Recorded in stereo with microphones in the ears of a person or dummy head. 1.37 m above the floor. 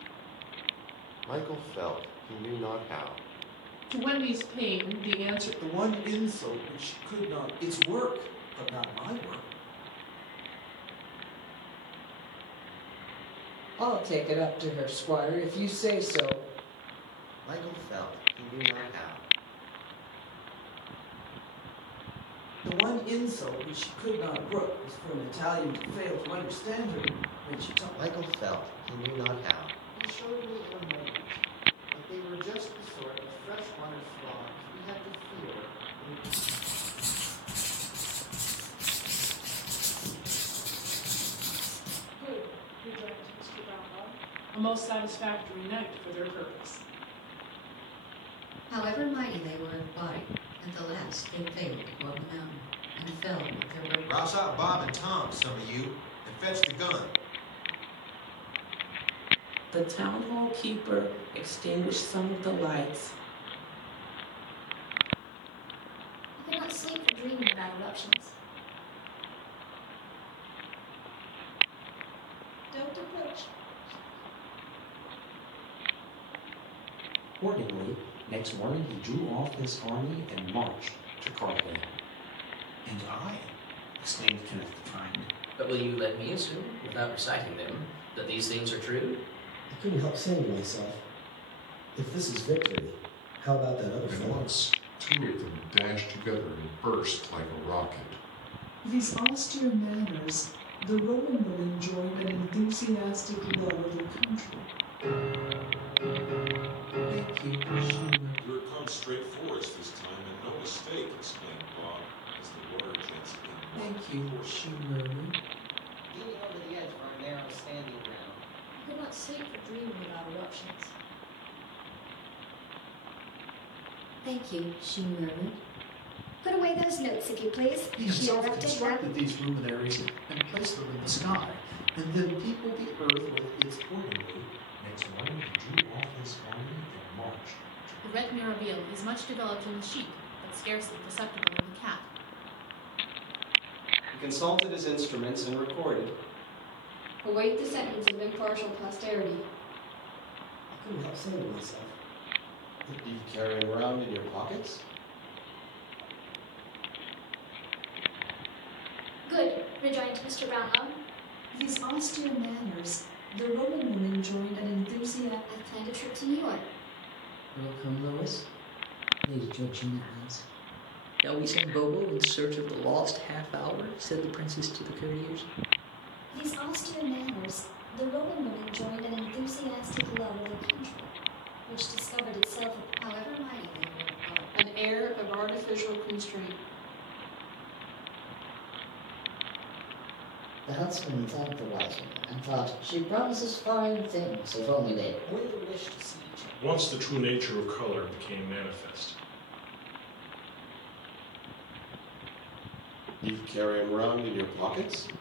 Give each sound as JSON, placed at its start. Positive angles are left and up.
{"t": 1.3, "sound": "a man speaking", "side_deg": 5, "distance_m": 0.6}
{"t": 3.9, "sound": "a woman speaking", "side_deg": -15, "distance_m": 1.1}
{"t": 5.6, "sound": "a woman speaking", "side_deg": -35, "distance_m": 0.8}
{"t": 7.6, "sound": "a man speaking", "side_deg": -25, "distance_m": 1.0}
{"t": 13.8, "sound": "a woman speaking", "side_deg": -15, "distance_m": 0.7}
{"t": 17.4, "sound": "a man speaking", "side_deg": -40, "distance_m": 0.6}
{"t": 22.6, "sound": "a woman speaking", "side_deg": 30, "distance_m": 1.3}
{"t": 28.0, "sound": "a man speaking", "side_deg": -35, "distance_m": 0.6}
{"t": 29.9, "sound": "a man speaking", "side_deg": 5, "distance_m": 1.3}
{"t": 36.2, "sound": "writing", "side_deg": 35, "distance_m": 0.6}
{"t": 42.1, "sound": "a woman speaking", "side_deg": -15, "distance_m": 1.2}
{"t": 44.5, "sound": "a woman speaking", "side_deg": -45, "distance_m": 1.9}
{"t": 48.7, "sound": "a woman speaking", "side_deg": 60, "distance_m": 0.8}
{"t": 54.1, "sound": "a man speaking", "side_deg": 70, "distance_m": 0.8}
{"t": 59.7, "sound": "a woman speaking", "side_deg": -85, "distance_m": 1.2}
{"t": 66.4, "sound": "a woman speaking", "side_deg": 75, "distance_m": 0.8}
{"t": 72.7, "sound": "a woman speaking", "side_deg": 35, "distance_m": 0.7}
{"t": 77.4, "sound": "a man speaking", "side_deg": -35, "distance_m": 1.1}
{"t": 82.8, "sound": "a man speaking", "side_deg": -10, "distance_m": 1.6}
{"t": 85.6, "sound": "a man speaking", "side_deg": -80, "distance_m": 1.9}
{"t": 89.7, "sound": "a man speaking", "side_deg": -20, "distance_m": 1.7}
{"t": 94.1, "sound": "a man speaking", "side_deg": 75, "distance_m": 1.0}
{"t": 98.8, "sound": "a woman speaking", "side_deg": 65, "distance_m": 1.1}
{"t": 105.0, "sound": "a piano", "side_deg": -45, "distance_m": 1.8}
{"t": 107.1, "sound": "a woman speaking", "side_deg": -50, "distance_m": 1.7}
{"t": 108.4, "sound": "a man speaking", "side_deg": -75, "distance_m": 1.9}
{"t": 113.8, "sound": "a woman speaking", "side_deg": -35, "distance_m": 1.1}
{"t": 116.1, "sound": "a man speaking", "side_deg": -60, "distance_m": 1.6}
{"t": 118.8, "sound": "a woman speaking", "side_deg": -60, "distance_m": 0.8}
{"t": 124.2, "sound": "a woman speaking", "side_deg": -85, "distance_m": 1.4}
{"t": 126.4, "sound": "a woman speaking", "side_deg": 60, "distance_m": 0.7}
{"t": 128.0, "sound": "a man speaking", "side_deg": -55, "distance_m": 1.0}
{"t": 133.9, "sound": "a man speaking", "side_deg": 65, "distance_m": 0.9}
{"t": 138.0, "sound": "a woman speaking", "side_deg": -45, "distance_m": 0.6}
{"t": 144.1, "sound": "a man speaking", "side_deg": -10, "distance_m": 1.0}
{"t": 147.2, "sound": "a woman speaking", "side_deg": -20, "distance_m": 1.4}
{"t": 150.7, "sound": "a man speaking", "side_deg": -60, "distance_m": 1.4}
{"t": 153.0, "sound": "a man speaking", "side_deg": 10, "distance_m": 1.4}
{"t": 159.3, "sound": "a woman speaking", "side_deg": -75, "distance_m": 1.0}
{"t": 161.5, "sound": "a woman speaking", "side_deg": -55, "distance_m": 1.2}
{"t": 165.5, "sound": "a woman speaking", "side_deg": -70, "distance_m": 1.1}
{"t": 167.6, "sound": "a woman speaking", "side_deg": 50, "distance_m": 0.5}
{"t": 171.2, "sound": "a man speaking", "side_deg": -60, "distance_m": 0.6}
{"t": 176.3, "sound": "a woman speaking", "side_deg": 30, "distance_m": 1.0}
{"t": 183.0, "sound": "a woman speaking", "side_deg": 40, "distance_m": 1.2}
{"t": 184.6, "sound": "a woman speaking", "side_deg": -75, "distance_m": 0.9}
{"t": 190.7, "sound": "a man speaking", "side_deg": -50, "distance_m": 1.4}
{"t": 195.2, "sound": "a man speaking", "side_deg": -75, "distance_m": 1.7}
{"t": 196.6, "sound": "a man speaking", "side_deg": -45, "distance_m": 1.4}
{"t": 203.2, "sound": "a man speaking", "side_deg": -85, "distance_m": 1.3}